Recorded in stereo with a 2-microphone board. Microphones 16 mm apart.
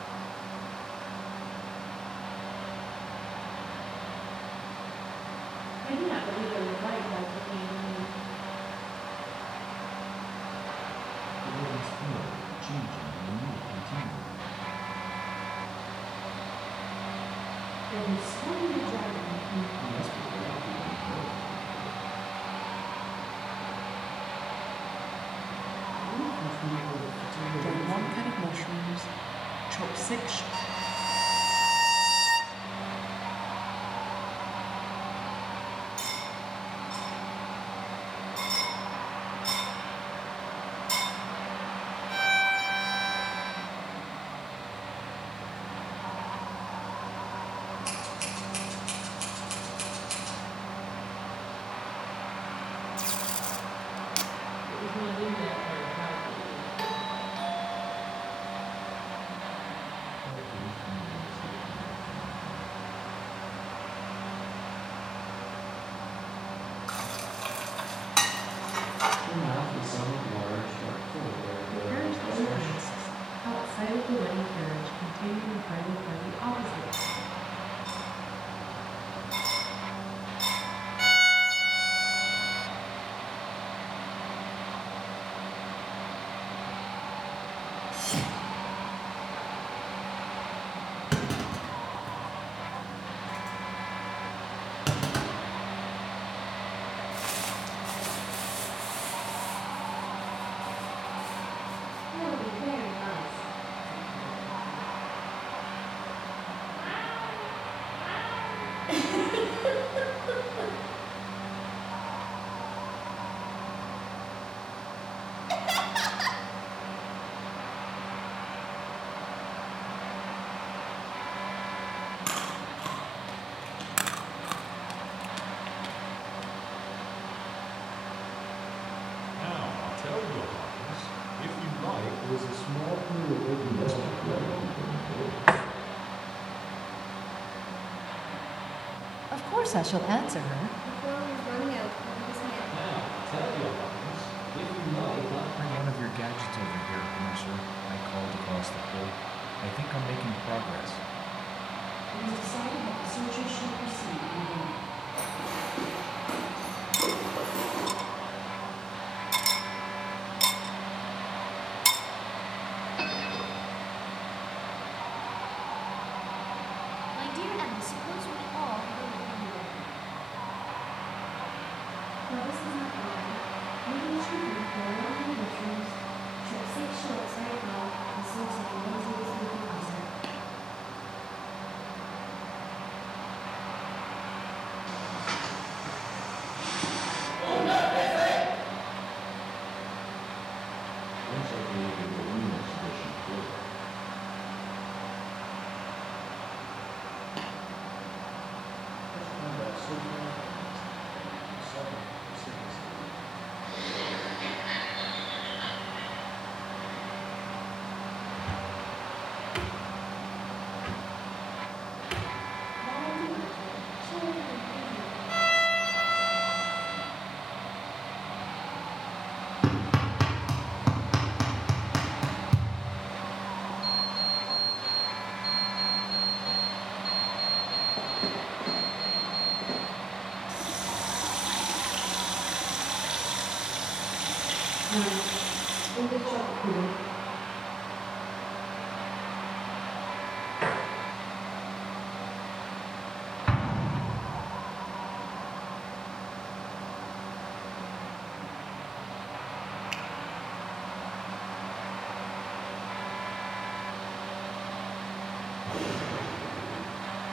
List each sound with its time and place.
5.8 s a woman speaking: 40° right (ahead or behind), 5.5 m
11.4 s a man speaking: 75° right (ahead or behind), 4 m
17.9 s a woman speaking: 35° right (ahead or behind), 6.5 m
19.8 s a man speaking: 30° right (ahead or behind), 4.5 m
26.0 s a woman speaking: 20° right (ahead or behind), 4.5 m
27.6 s a woman speaking: 45° right (ahead or behind), 1.5 m
30.5 s a violin: 25° right (ahead or behind), 0.8 m
36.0 s cutlery clinking: 65° left (ahead or behind), 6 m
42.1 s a violin: 5° left (ahead or behind), 0.7 m
47.9 s scissors: 25° right (ahead or behind), 6.5 m
53.0 s tape being pulled: 65° left (ahead or behind), 0.6 m
54.7 s a woman speaking: 45° right (ahead or behind), 3.5 m
56.8 s a doorbell: 40° left (ahead or behind), 2.5 m
60.2 s a man speaking: 20° left (ahead or behind), 1.7 m
66.9 s dishes clattering: 25° left (ahead or behind), 1.3 m
69.3 s a man speaking: 75° left (ahead or behind), 5 m
71.7 s a woman speaking: 65° right (ahead or behind), 3 m
76.9 s cutlery clinking: 85° left, 5.5 m
81.0 s a violin: 15° left (ahead or behind), 0.5 m
87.9 s a thud: 35° left (ahead or behind), 2 m
91.1 s a clunk: 5° right (ahead or behind), 2 m
97.1 s footsteps: 30° left (ahead or behind), 2 m; by 102.0 s 25° left (ahead or behind), 5 m
102.1 s a woman speaking: 55° left (ahead or behind), 5 m
106.7 s a cat meowing: 20° left (ahead or behind), 3 m
108.9 s a giggle: 75° right (ahead or behind), 3.5 m
115.5 s laughter: 5° right (ahead or behind), 1.6 m
122.3 s chewing: 60° left (ahead or behind), 2.5 m
124.0 s chewing: 35° right (ahead or behind), 0.8 m
129.4 s a man speaking: 35° right (ahead or behind), 1.7 m
132.2 s a man speaking: 15° left (ahead or behind), 4.5 m
133.6 s a man speaking: 10° right (ahead or behind), 5 m
135.5 s a door slam: 40° right (ahead or behind), 0.8 m
139.3 s a woman speaking: 25° right (ahead or behind), 1.0 m
140.8 s a woman speaking: 15° left (ahead or behind), 3.5 m
142.7 s a man speaking: 35° left (ahead or behind), 7.5 m
145.6 s a man speaking: 20° left (ahead or behind), 0.9 m
152.1 s a woman speaking: 75° left (ahead or behind), 5 m
155.1 s dishes clattering: 85° left, 6.5 m
156.9 s cutlery clinking: 15° left (ahead or behind), 0.6 m
163.0 s a bell: 25° right (ahead or behind), 1.3 m
167.2 s a woman speaking: 35° left (ahead or behind), 1.6 m
172.3 s a woman speaking: 5° left (ahead or behind), 5.5 m
174.7 s a woman speaking: 65° right (ahead or behind), 3.5 m
180.2 s tapping: 15° left (ahead or behind), 2.5 m
184.9 s breathing: 45° left (ahead or behind), 2 m
187.4 s a shout: 15° right (ahead or behind), 1.3 m
191.2 s a man speaking: 35° right (ahead or behind), 4 m
197.4 s tapping: 40° left (ahead or behind), 4 m
199.1 s a man speaking: 40° right (ahead or behind), 7 m
203.6 s laughter: 55° left (ahead or behind), 7 m
208.4 s a cupboard door: 65° right (ahead or behind), 1.8 m
212.8 s a woman speaking: 65° left (ahead or behind), 5 m
215.3 s a violin: 55° left (ahead or behind), 1.3 m
219.6 s hammering: centre (ahead or behind), 3.5 m
223.8 s an alarm clock: 50° right (ahead or behind), 2.5 m
230.5 s a running tap: 70° right (ahead or behind), 2 m
234.9 s a woman speaking: 60° left (ahead or behind), 7 m
240.6 s a door slam: 55° left (ahead or behind), 3.5 m
243.5 s an explosion: 55° left (ahead or behind), 2.0 m
249.9 s a finger snap: 40° right (ahead or behind), 1.2 m
255.7 s a gunshot: 70° left (ahead or behind), 6.5 m